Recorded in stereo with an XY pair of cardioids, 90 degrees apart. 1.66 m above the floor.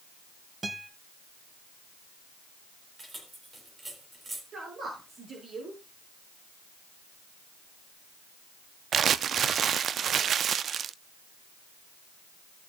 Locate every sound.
0.6 s a guitar: 30° right, 1.9 m
3.0 s keys jangling: 30° right, 4 m
4.5 s a woman speaking: 55° right, 6.5 m
8.9 s crumpling: 60° right, 0.5 m